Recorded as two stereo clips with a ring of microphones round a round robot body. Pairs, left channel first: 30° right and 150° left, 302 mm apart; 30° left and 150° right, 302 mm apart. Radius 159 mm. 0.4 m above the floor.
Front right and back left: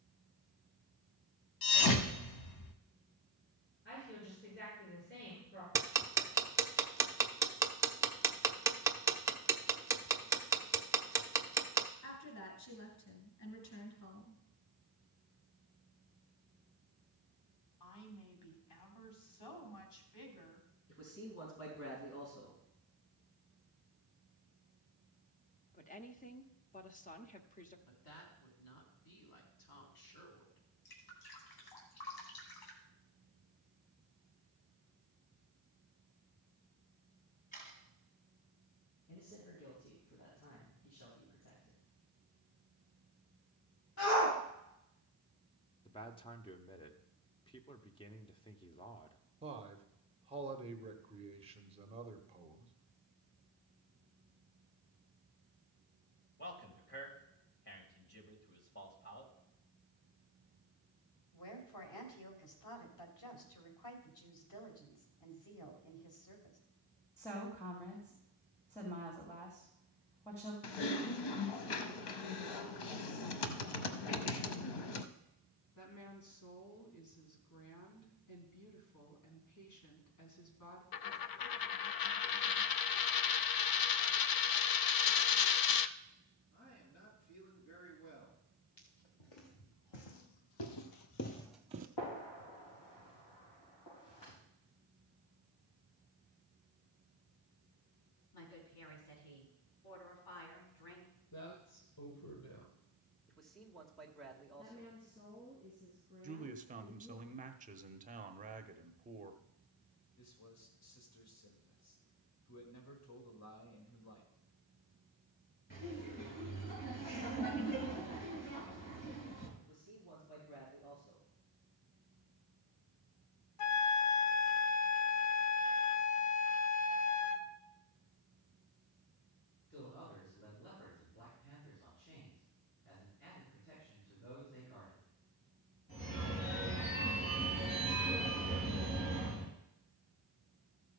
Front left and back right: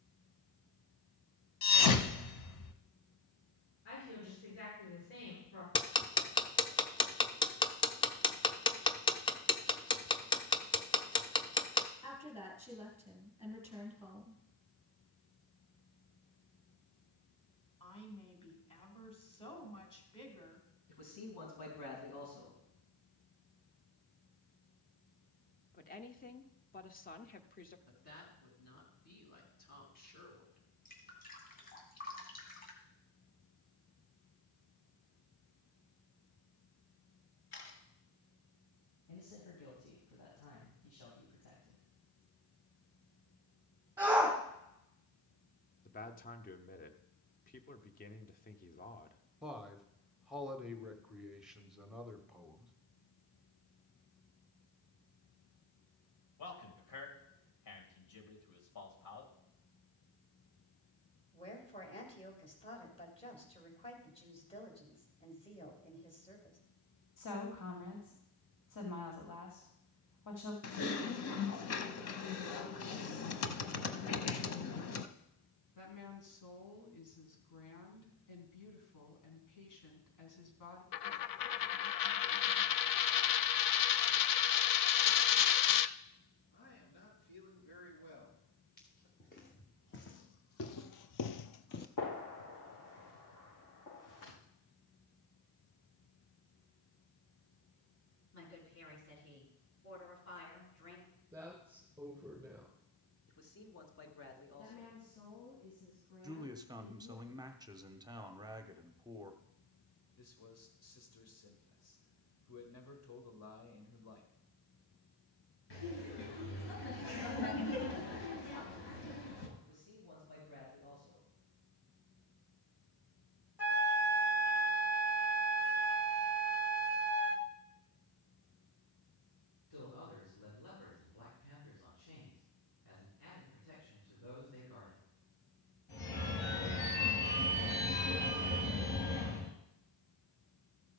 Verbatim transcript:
I feel just exactly the same. Ro- After that, she left him and returned home. I may be ever so much bigger. It was seen once by Bradley also. But anything but a son have preserved. But that would not be like Tom Sherwood. Innocent or guilty, for that time he shall be protected. It's a bad time to admit it. People are beginning to think he's odd. five. Holiday Recreations and Other Poems. Welcome to Kirk. Harrington gibbered through his false pout. Wherefore Antiochus thought it but just to requite the Jews' diligence and zeal in his service. So, comrades, said Miles at last, what shall... That man's soul is as grand and beautiful and patient as his body. I am not feeling very well. My good Harry, said he, order a fire, drink. That's over now. It was seen once by Bradley also. That man's soul is as grand. Julius found him selling matches in town, ragged and poor. This was Sister Syphilis, who had never told a lie in her life. It was seen once by Bradley also. Still others led leopards and black panthers on chains as an added protection to those they guarded.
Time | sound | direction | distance
1.6 | a thud | 5° right | 1.2 m
3.9 | a woman speaking | 30° left | 6.5 m
5.8 | ticking | 80° left | 0.7 m
12.0 | a woman speaking | 65° right | 3.5 m
17.8 | a woman speaking | 40° right | 3 m
20.9 | a man speaking | 15° left | 5 m
25.7 | a woman speaking | 5° left | 0.9 m
27.9 | a woman speaking | 30° right | 3.5 m
30.9 | dripping | 35° right | 2.5 m
37.5 | a camera shutter | 35° left | 3.5 m
39.1 | a man speaking | 5° left | 3.5 m
44.0 | a shout | 65° right | 5 m
45.9 | a man speaking | 20° left | 0.9 m
49.4 | a man speaking | 125° left | 1.2 m
56.4 | a man speaking | 25° left | 3 m
61.3 | a woman speaking | 40° right | 3 m
67.2 | a woman speaking | 50° left | 2 m
70.6 | typing on a keyboard | 15° right | 0.9 m
75.8 | a woman speaking | straight ahead | 4 m
80.9 | a dropped coin | 5° right | 0.5 m
86.5 | a man speaking | 20° left | 7 m
88.8 | footsteps | 35° right | 2.5 m
92.0 | a gunshot | 5° right | 6 m
98.3 | a woman speaking | 25° right | 5 m
101.3 | a woman speaking | 65° right | 5 m
103.3 | a man speaking | 60° left | 2 m
104.6 | a woman speaking | 25° left | 3.5 m
106.2 | a man speaking | 150° left | 1.0 m
110.2 | a man speaking | straight ahead | 1.9 m
115.7 | laughter | 35° left | 7 m
119.6 | a man speaking | straight ahead | 6.5 m
123.6 | a flute | 65° right | 0.9 m
129.7 | a man speaking | 25° left | 6.5 m
135.9 | a phone ringing | 20° left | 4.5 m